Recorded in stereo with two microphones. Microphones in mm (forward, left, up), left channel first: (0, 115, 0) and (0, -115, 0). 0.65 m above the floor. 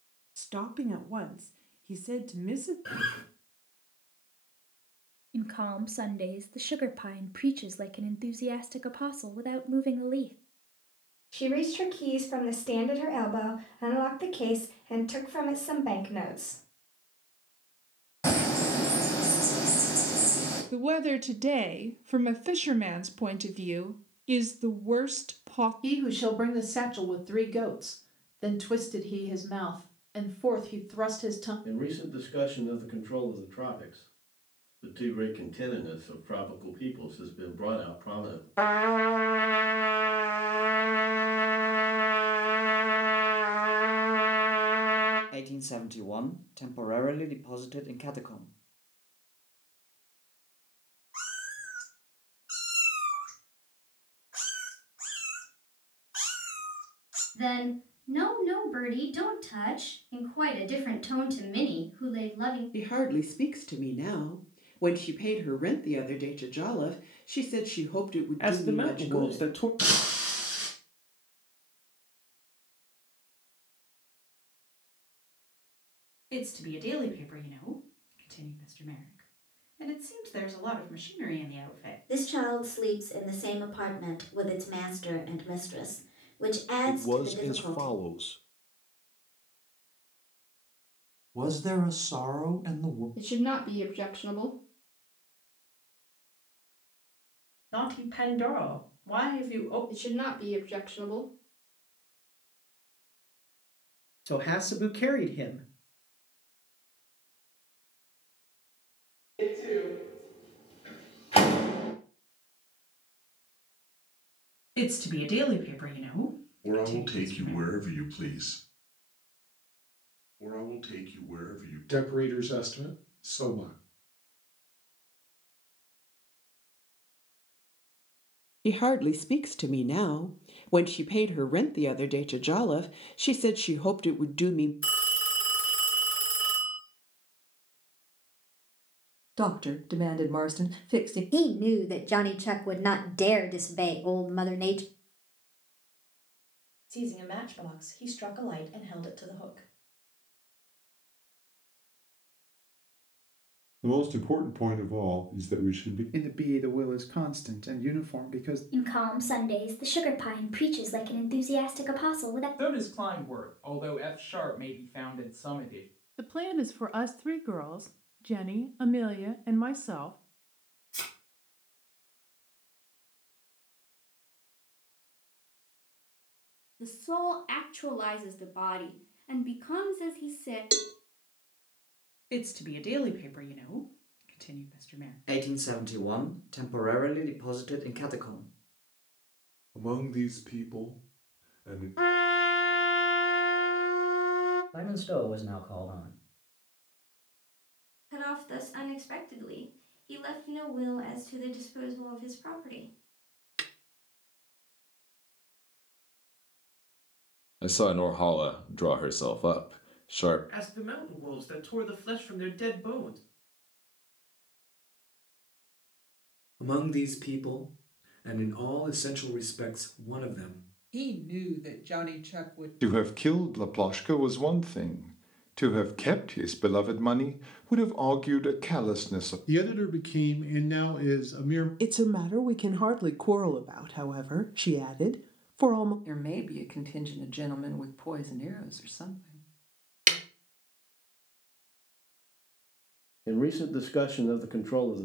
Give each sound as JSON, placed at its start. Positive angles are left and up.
{"t": 0.4, "sound": "a woman speaking", "side_deg": -35, "distance_m": 0.8}
{"t": 2.9, "sound": "a guitar", "side_deg": 70, "distance_m": 1.4}
{"t": 5.3, "sound": "a woman speaking", "side_deg": -40, "distance_m": 0.7}
{"t": 11.3, "sound": "a woman speaking", "side_deg": 25, "distance_m": 2.0}
{"t": 18.2, "sound": "a bird", "side_deg": 15, "distance_m": 3.0}
{"t": 20.7, "sound": "a woman speaking", "side_deg": -30, "distance_m": 0.6}
{"t": 25.8, "sound": "a woman speaking", "side_deg": 0, "distance_m": 1.3}
{"t": 31.6, "sound": "a man speaking", "side_deg": 55, "distance_m": 4.0}
{"t": 38.6, "sound": "a trumpet", "side_deg": 10, "distance_m": 1.2}
{"t": 45.3, "sound": "a man speaking", "side_deg": 30, "distance_m": 0.9}
{"t": 51.1, "sound": "a cat meowing", "side_deg": 60, "distance_m": 4.5}
{"t": 57.4, "sound": "a woman speaking", "side_deg": 55, "distance_m": 4.5}
{"t": 62.7, "sound": "a woman speaking", "side_deg": 40, "distance_m": 1.0}
{"t": 68.4, "sound": "a man speaking", "side_deg": 25, "distance_m": 0.8}
{"t": 69.8, "sound": "breaking glass", "side_deg": 70, "distance_m": 1.9}
{"t": 76.3, "sound": "a woman speaking", "side_deg": 45, "distance_m": 4.0}
{"t": 82.1, "sound": "a woman speaking", "side_deg": 65, "distance_m": 3.0}
{"t": 86.9, "sound": "a man speaking", "side_deg": 30, "distance_m": 0.5}
{"t": 91.3, "sound": "a woman speaking", "side_deg": -15, "distance_m": 1.3}
{"t": 93.2, "sound": "a woman speaking", "side_deg": 20, "distance_m": 1.5}
{"t": 97.7, "sound": "a woman speaking", "side_deg": 55, "distance_m": 2.5}
{"t": 99.9, "sound": "a woman speaking", "side_deg": 30, "distance_m": 3.5}
{"t": 104.3, "sound": "a man speaking", "side_deg": 45, "distance_m": 1.3}
{"t": 109.4, "sound": "a door slam", "side_deg": 25, "distance_m": 2.5}
{"t": 114.8, "sound": "a woman speaking", "side_deg": 65, "distance_m": 4.0}
{"t": 116.6, "sound": "a man speaking", "side_deg": 65, "distance_m": 4.0}
{"t": 120.4, "sound": "a man speaking", "side_deg": 60, "distance_m": 4.0}
{"t": 121.9, "sound": "a man speaking", "side_deg": 60, "distance_m": 3.5}
{"t": 128.7, "sound": "a woman speaking", "side_deg": 25, "distance_m": 0.5}
{"t": 134.8, "sound": "a phone ringing", "side_deg": 60, "distance_m": 4.0}
{"t": 139.4, "sound": "a woman speaking", "side_deg": -20, "distance_m": 0.8}
{"t": 141.3, "sound": "a woman speaking", "side_deg": 10, "distance_m": 1.1}
{"t": 146.9, "sound": "a woman speaking", "side_deg": 35, "distance_m": 3.5}
{"t": 153.8, "sound": "a man speaking", "side_deg": -30, "distance_m": 1.0}
{"t": 156.1, "sound": "a man speaking", "side_deg": -45, "distance_m": 0.7}
{"t": 158.7, "sound": "a woman speaking", "side_deg": 40, "distance_m": 1.8}
{"t": 162.6, "sound": "a woman speaking", "side_deg": 10, "distance_m": 2.5}
{"t": 166.2, "sound": "a woman speaking", "side_deg": -5, "distance_m": 0.6}
{"t": 170.9, "sound": "a thud", "side_deg": 55, "distance_m": 4.0}
{"t": 176.8, "sound": "a woman speaking", "side_deg": 35, "distance_m": 1.4}
{"t": 180.7, "sound": "a cowbell", "side_deg": -50, "distance_m": 0.5}
{"t": 182.3, "sound": "a woman speaking", "side_deg": 40, "distance_m": 1.3}
{"t": 185.3, "sound": "a man speaking", "side_deg": 70, "distance_m": 1.6}
{"t": 189.8, "sound": "a man speaking", "side_deg": 0, "distance_m": 1.4}
{"t": 192.0, "sound": "a trumpet", "side_deg": 65, "distance_m": 0.5}
{"t": 194.7, "sound": "a man speaking", "side_deg": 10, "distance_m": 2.0}
{"t": 198.1, "sound": "a woman speaking", "side_deg": 65, "distance_m": 4.0}
{"t": 203.6, "sound": "a snare drum", "side_deg": -65, "distance_m": 0.5}
{"t": 207.6, "sound": "a man speaking", "side_deg": 25, "distance_m": 0.7}
{"t": 210.5, "sound": "a man speaking", "side_deg": 75, "distance_m": 3.5}
{"t": 216.6, "sound": "a man speaking", "side_deg": 70, "distance_m": 1.6}
{"t": 220.9, "sound": "a woman speaking", "side_deg": -40, "distance_m": 1.3}
{"t": 222.8, "sound": "a man speaking", "side_deg": 5, "distance_m": 0.9}
{"t": 229.5, "sound": "a man speaking", "side_deg": 55, "distance_m": 0.8}
{"t": 231.8, "sound": "a woman speaking", "side_deg": -20, "distance_m": 0.6}
{"t": 236.1, "sound": "a woman speaking", "side_deg": 5, "distance_m": 1.1}
{"t": 240.1, "sound": "a snare drum", "side_deg": -30, "distance_m": 1.0}
{"t": 243.3, "sound": "a man speaking", "side_deg": 15, "distance_m": 0.8}